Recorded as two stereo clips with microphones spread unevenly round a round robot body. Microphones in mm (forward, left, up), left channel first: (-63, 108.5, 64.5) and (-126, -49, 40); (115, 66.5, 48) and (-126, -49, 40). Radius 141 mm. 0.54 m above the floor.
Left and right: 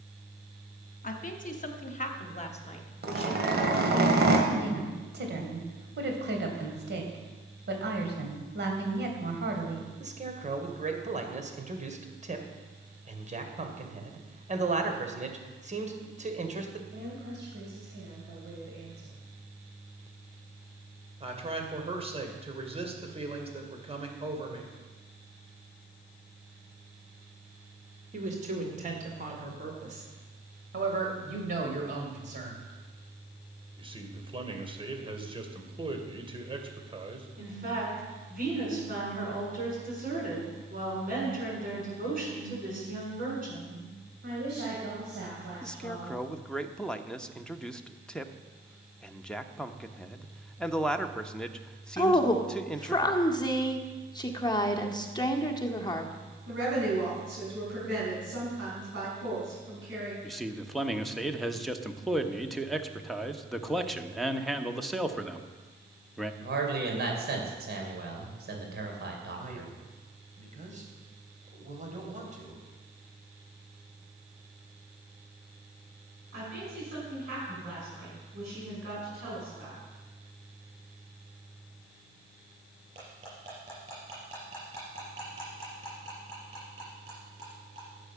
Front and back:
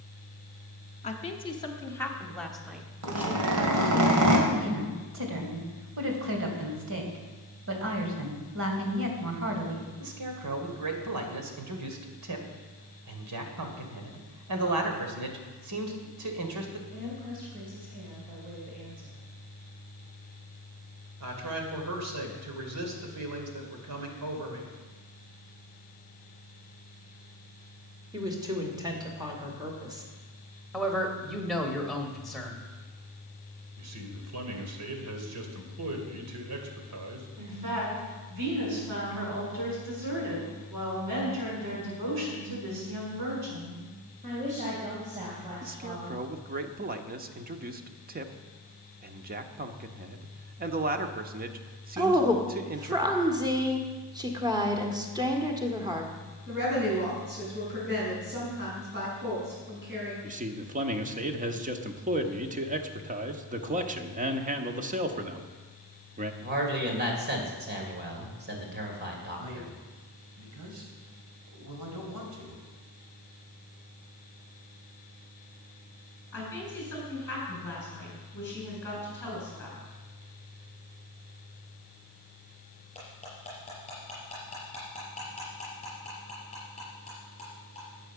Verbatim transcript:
I fancy something happened last night. We should go. Maybe Tittern would have cleared up the mistake, but Ireton, laughing yet more heartily, The Scarecrow, with great politeness, introduced Tip and Jack Pumpkinhead, and the latter personage seemed to interest the. Anne pressed Grace's hand by way of answer. I tried for her sake to resist the feelings that were coming over me. He was too intent upon her purpose. However, you know your own concern. You see, the Fleming estate has just employed me to expertise. In fact, Venus found her altars deserted, while men turned their devotion to this young virgin. I wish I'd gone south last The Scarecrow, fall. with great politeness, introduced Tip and Jack Pumpkinhead, and the latter personage seemed oh, to interest. Phronsie! She cried and strained her to her heart. The revenue officers were prevented sometimes by force from carrying. You see, the Fleming estate has just employed me to expertise the collection and handle the sale for them. Right? Hardly in that sense, Samuel, said the terrified doctor. I, because, well, I don't want to. I fancy something happened last night, which she has got to tell us about.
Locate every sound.
1.0 s a woman speaking: 75° left, 1.4 m; by 4.0 s 130° left, 2 m
3.0 s a zipper: 130° right, 2 m
4.5 s a woman speaking: 115° right, 2.5 m
10.0 s a man speaking: 155° right, 2 m
16.9 s a woman speaking: 95° right, 3 m
21.2 s a man speaking: 160° right, 3 m
28.1 s a woman speaking: 80° right, 2 m
30.7 s a man speaking: 65° right, 2 m
33.8 s a man speaking: 170° right, 2.5 m
37.4 s a woman speaking: 145° right, 7 m
44.2 s a woman speaking: 90° right, 3 m
45.6 s a man speaking: 160° left, 1.0 m
52.0 s a woman speaking: 135° left, 1.7 m
56.5 s a woman speaking: 100° right, 6 m
60.2 s a man speaking: 170° left, 1.1 m
66.4 s a man speaking: 105° right, 3 m
69.4 s a man speaking: 155° right, 3.5 m
76.3 s a woman speaking: 55° right, 6 m
83.0 s cutlery clinking: 45° right, 6.5 m